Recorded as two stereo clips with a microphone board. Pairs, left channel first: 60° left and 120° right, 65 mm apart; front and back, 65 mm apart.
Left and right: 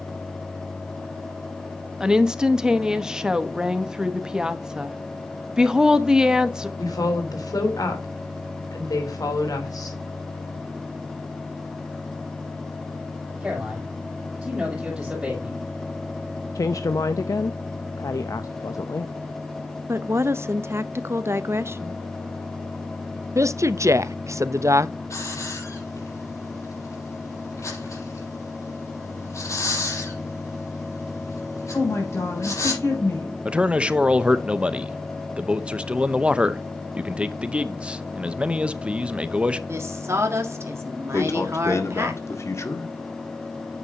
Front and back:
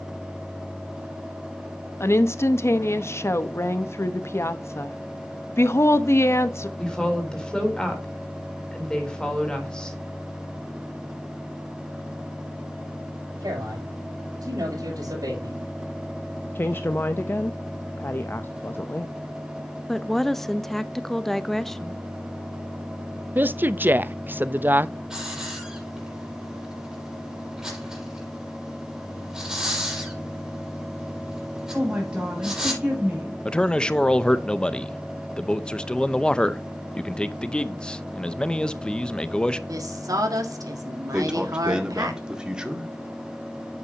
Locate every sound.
2.0 s a woman speaking: 45° right, 0.9 m
6.8 s a woman speaking: 75° left, 3 m
13.4 s a man speaking: 160° left, 6 m
16.6 s a woman speaking: 50° left, 0.6 m
19.9 s a woman speaking: 85° right, 0.7 m
23.4 s a woman speaking: 130° right, 0.6 m
25.1 s a hiss: 100° left, 7 m
31.7 s a woman speaking: 105° left, 6.5 m
33.5 s a man speaking: 65° right, 0.7 m
39.7 s a woman speaking: 165° right, 1.6 m
41.1 s a man speaking: 100° left, 1.8 m